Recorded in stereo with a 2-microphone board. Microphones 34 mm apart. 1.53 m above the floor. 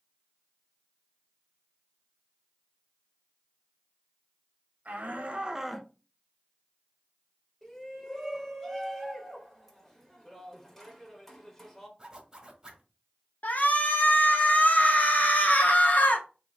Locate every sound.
4.8 s a shout: 50° right (ahead or behind), 1.6 m; by 5.9 s 25° left (ahead or behind), 0.6 m
7.6 s a shout: 10° left (ahead or behind), 1.4 m
12.0 s a zipper: 20° right (ahead or behind), 1.4 m
13.4 s a shout: 55° left (ahead or behind), 1.0 m